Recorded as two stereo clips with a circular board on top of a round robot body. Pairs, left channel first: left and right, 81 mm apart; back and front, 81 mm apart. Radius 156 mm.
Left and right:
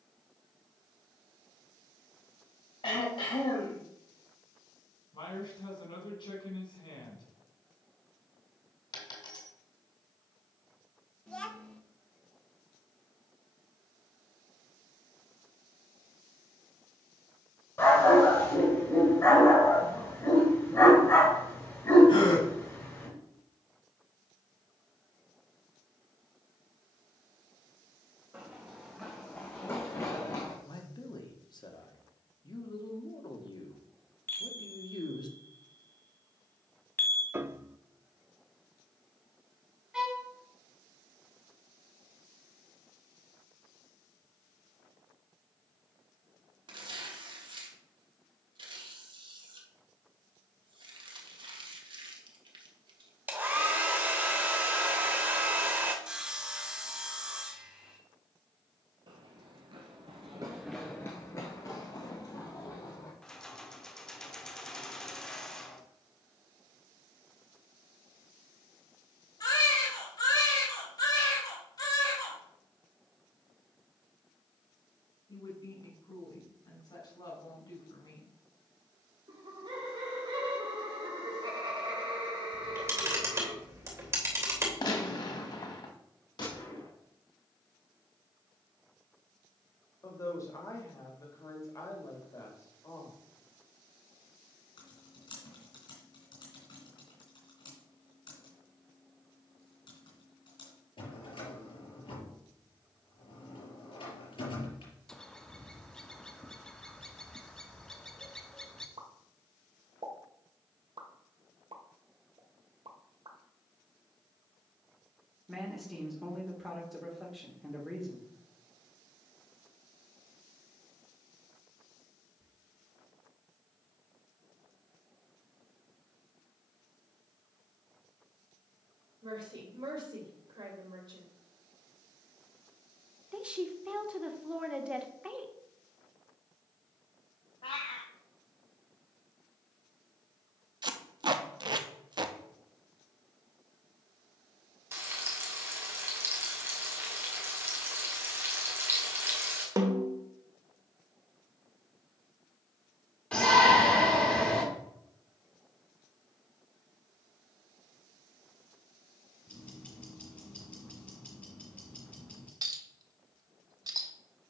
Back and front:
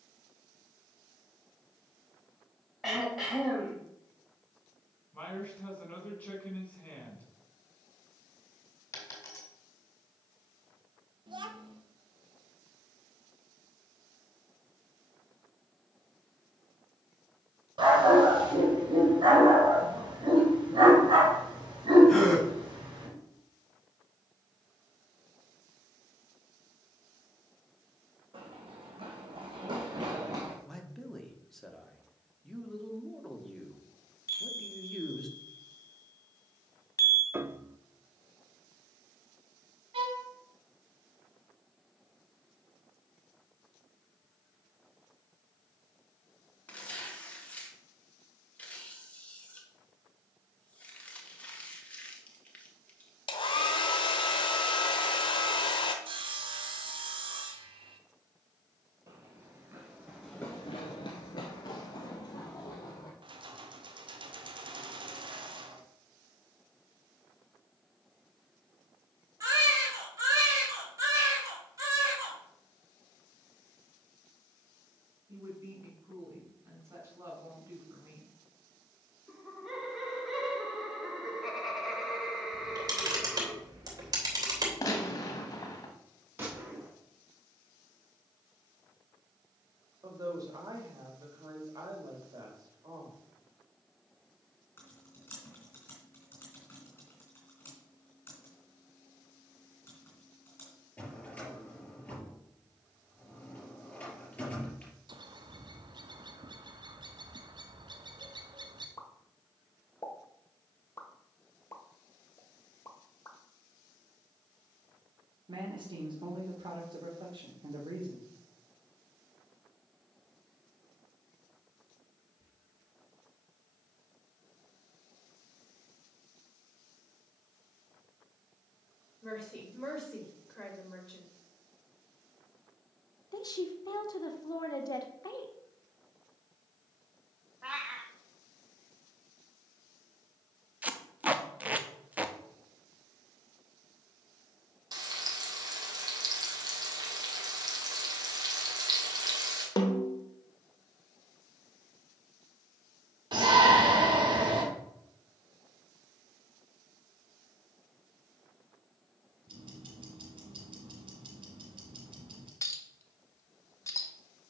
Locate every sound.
2.8 s throat clearing: 90° left, 4 m
5.1 s a man speaking: 110° left, 4.5 m
8.9 s a dropped coin: 125° left, 2 m
11.3 s a child speaking: 15° left, 1.3 m
17.8 s a dog barking: 30° left, 3 m
22.1 s a gasp: 95° left, 4 m
28.3 s running footsteps: 20° right, 2.5 m; by 30.6 s 50° left, 2.5 m
30.6 s a man speaking: 95° left, 1.8 m
34.3 s a chime: 150° left, 2 m
37.3 s a piano: 40° right, 0.6 m
39.9 s a violin: 10° right, 0.8 m
46.7 s tearing paper: 110° right, 1.7 m
53.3 s a hair dryer: 160° right, 0.8 m
56.0 s sawing: 10° right, 0.7 m
59.1 s running footsteps: 55° right, 1.0 m; by 63.1 s 135° left, 1.7 m
63.2 s keys jangling: 10° left, 1.1 m
69.4 s a baby crying: 50° left, 4 m
75.3 s a woman speaking: 55° left, 4.5 m
79.3 s laughter: 85° right, 1.6 m
82.5 s a camera shutter: 35° right, 3 m
84.8 s a gunshot: 130° left, 1.2 m
86.4 s a gunshot: 65° left, 4.5 m
90.0 s a woman speaking: 40° left, 3 m
94.8 s typing on a keyboard: 115° left, 3.5 m
101.0 s a drawer: 105° left, 5.5 m
105.1 s a bird: 10° left, 1.1 m
109.0 s a pop: 115° right, 1.3 m
115.5 s a man speaking: straight ahead, 2 m
122.4 s whispering: 45° right, 3 m
129.2 s a woman speaking: 100° right, 2.5 m
133.3 s a woman speaking: 165° right, 1.5 m
137.6 s a cat meowing: 75° left, 0.7 m
140.8 s tape being pulled: 70° right, 0.8 m
144.9 s frying: 30° right, 2 m
149.8 s a snare drum: 140° right, 1.1 m
153.3 s a shout: 15° left, 2.5 m
159.5 s ticking: 15° left, 1.2 m
162.6 s a clink: 125° right, 1.2 m